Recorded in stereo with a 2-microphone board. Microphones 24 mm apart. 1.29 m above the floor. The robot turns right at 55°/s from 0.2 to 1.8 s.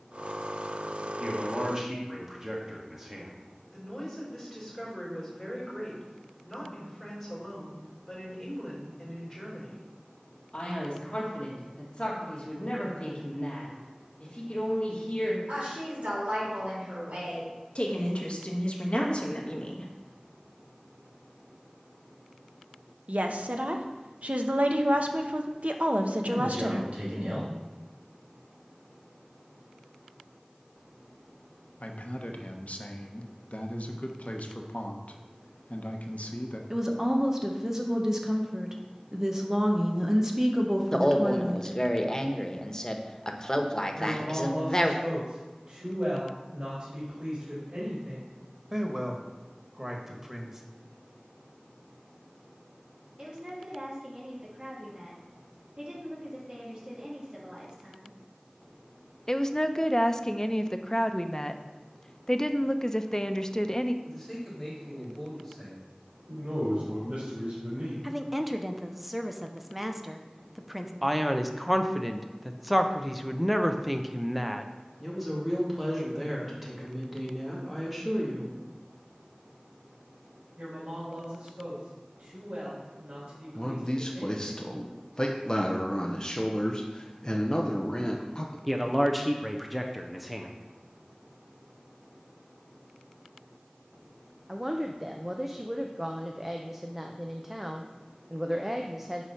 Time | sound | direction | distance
1.2 | a man speaking | 50° right | 2.0 m
3.7 | a woman speaking | 5° left (ahead or behind) | 4 m
10.5 | a man speaking | 40° left (ahead or behind) | 2.5 m
15.5 | a woman speaking | 85° right | 4.5 m
17.8 | a woman speaking | 50° left (ahead or behind) | 1.5 m
23.1 | a woman speaking | 75° right (ahead or behind) | 0.9 m
26.2 | a man speaking | 65° right (ahead or behind) | 3 m
31.8 | a man speaking | 80° left | 0.9 m
36.7 | a woman speaking | 20° right (ahead or behind) | 0.9 m
40.9 | a man speaking | 25° left (ahead or behind) | 0.9 m
44.0 | a woman speaking | 45° right (ahead or behind) | 2.5 m
48.7 | a man speaking | 20° right (ahead or behind) | 1.5 m
53.2 | a woman speaking | 35° right (ahead or behind) | 2.0 m
59.3 | a woman speaking | 25° left (ahead or behind) | 0.5 m
64.0 | a man speaking | 10° left (ahead or behind) | 3 m
66.3 | a man speaking | 70° right (ahead or behind) | 3.5 m
68.0 | a woman speaking | 5° right (ahead or behind) | 0.7 m
71.0 | a man speaking | centre (ahead or behind) | 0.7 m
75.0 | a woman speaking | 5° right (ahead or behind) | 2 m
80.6 | a woman speaking | 80° right | 4.5 m
83.5 | a man speaking | 30° left (ahead or behind) | 0.8 m
88.7 | a man speaking | centre (ahead or behind) | 0.6 m
94.5 | a woman speaking | 10° right (ahead or behind) | 0.5 m